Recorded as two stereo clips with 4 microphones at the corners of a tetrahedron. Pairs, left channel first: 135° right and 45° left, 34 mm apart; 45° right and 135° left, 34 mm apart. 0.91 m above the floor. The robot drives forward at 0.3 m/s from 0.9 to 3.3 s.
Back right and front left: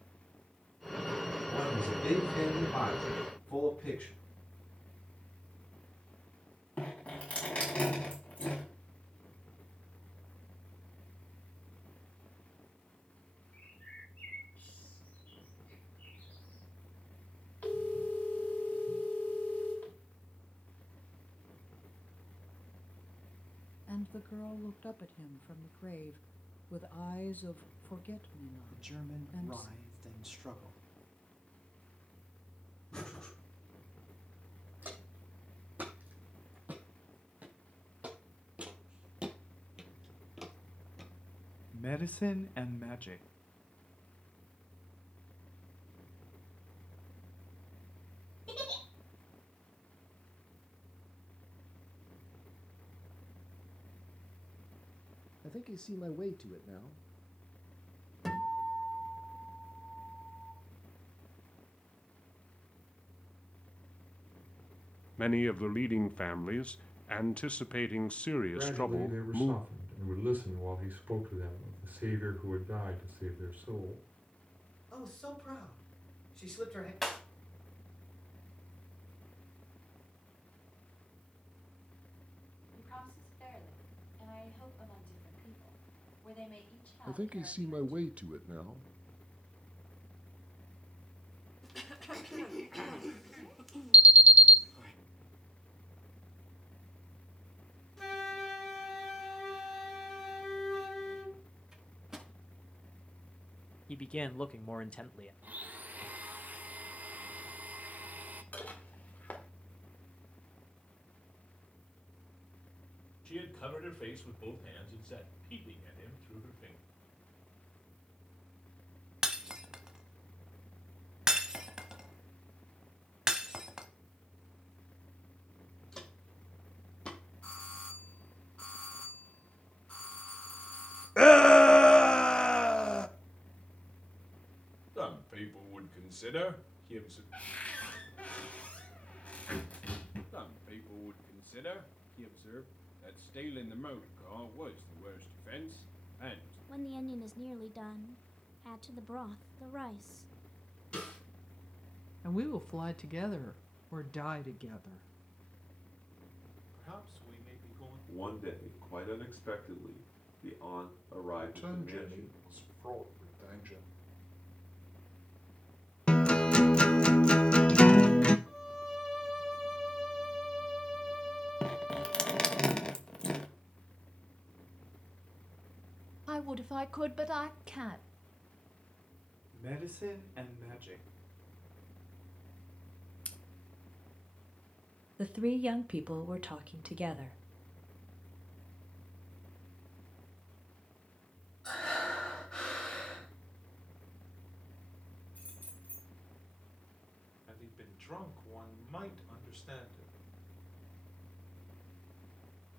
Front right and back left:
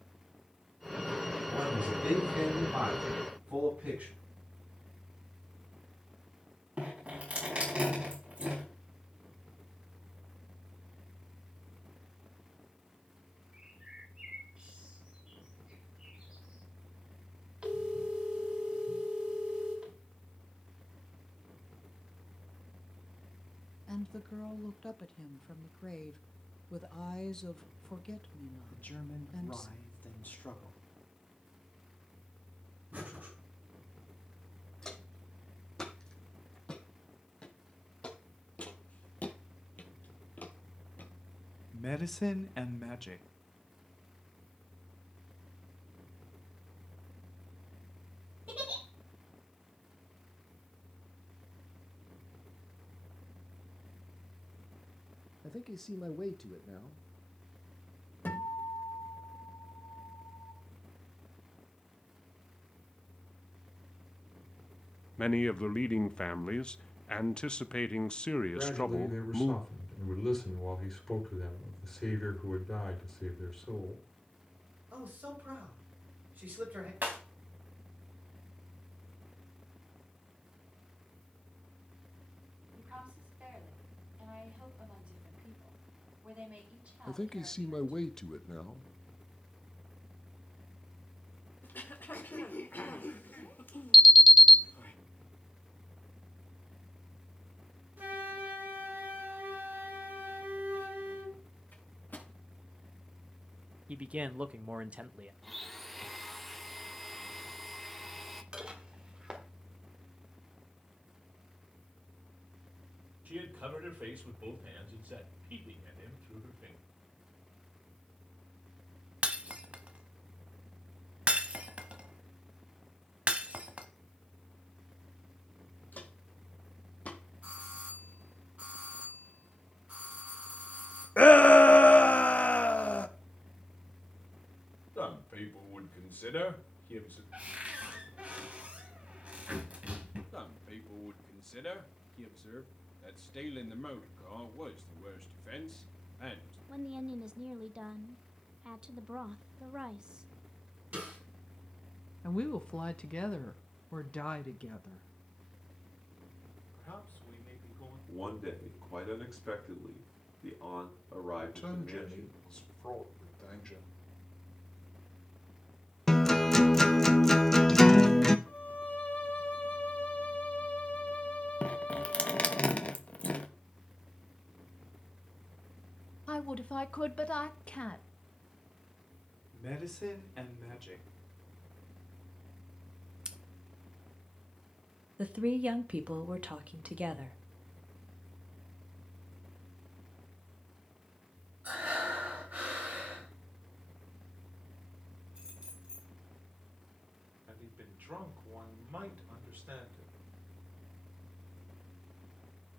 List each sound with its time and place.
1.5 s a man speaking: 175° right, 8 m
6.8 s dripping: straight behind, 6.5 m
13.5 s a bird: 165° right, 5 m
17.6 s a phone ringing: 170° right, 5 m
23.9 s a woman speaking: 110° right, 0.9 m
28.7 s a man speaking: 30° right, 2.5 m
32.9 s breathing: 160° left, 8 m
34.8 s footsteps: 30° left, 3.5 m; by 41.1 s 50° right, 1.5 m
41.7 s a man speaking: 120° right, 0.8 m
48.5 s a giggle: 170° left, 6 m
55.4 s a man speaking: 105° right, 0.5 m
58.2 s a guitar: 45° right, 3 m
65.2 s a man speaking: 90° right, 0.6 m
68.5 s a man speaking: 30° left, 3 m
74.9 s a man speaking: 155° left, 5 m
77.0 s breaking glass: 145° left, 2.5 m
82.8 s a woman speaking: straight behind, 7 m
87.1 s a man speaking: 20° left, 0.6 m
91.6 s throat clearing: 45° right, 1.2 m
93.9 s an alarm: 50° left, 0.7 m
98.0 s a flute: 145° left, 2 m
101.7 s a microwave: 25° right, 3.5 m
103.9 s a man speaking: 175° left, 0.7 m
105.4 s a blender: 40° left, 0.9 m
108.5 s dishes clattering: 165° right, 1.6 m
113.2 s a man speaking: 170° left, 4 m
119.2 s breaking glass: 110° left, 1.0 m
125.9 s footsteps: 65° right, 2 m; by 127.2 s 85° right, 1.9 m
127.4 s a doorbell: 175° left, 5 m
131.2 s a shout: 75° right, 1.1 m
134.9 s a man speaking: 45° right, 3 m
137.3 s a cupboard door: straight behind, 1.8 m
140.3 s a man speaking: 120° right, 1.5 m
146.7 s a woman speaking: 150° left, 0.6 m
150.9 s a snare drum: 170° left, 8.5 m
152.2 s a woman speaking: 80° right, 0.8 m
156.7 s a man speaking: 45° right, 2.5 m
158.1 s a man speaking: 145° right, 2 m
161.3 s a man speaking: 20° left, 4 m
166.1 s a guitar: 105° right, 0.8 m
168.5 s a violin: 35° right, 1.6 m
171.6 s dripping: 75° right, 1.0 m
176.3 s a woman speaking: 10° right, 0.6 m
179.5 s a man speaking: 40° left, 2.5 m
183.2 s scissors: 165° right, 0.9 m
185.2 s a woman speaking: 95° left, 1.0 m
191.6 s breathing: 160° left, 6.5 m
195.3 s keys jangling: 165° right, 5 m
197.5 s a man speaking: 150° left, 3 m